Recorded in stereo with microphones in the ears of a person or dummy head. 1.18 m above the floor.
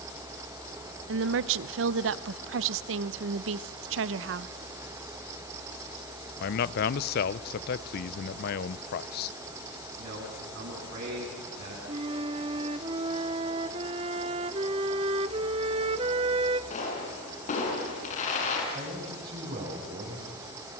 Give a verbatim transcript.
And the merchant filled it up with precious things from the beast's treasure house. I am not bound to sell except I please and at my own price. No, I'm afraid that... I know too well, boy.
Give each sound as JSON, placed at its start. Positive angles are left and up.
{"t": 1.1, "sound": "a woman speaking", "side_deg": -70, "distance_m": 0.7}
{"t": 6.4, "sound": "a man speaking", "side_deg": 50, "distance_m": 0.7}
{"t": 10.0, "sound": "a man speaking", "side_deg": -65, "distance_m": 9.0}
{"t": 11.9, "sound": "a flute", "side_deg": -30, "distance_m": 0.8}
{"t": 16.7, "sound": "a pop", "side_deg": 40, "distance_m": 7.0}
{"t": 18.7, "sound": "a man speaking", "side_deg": -50, "distance_m": 8.0}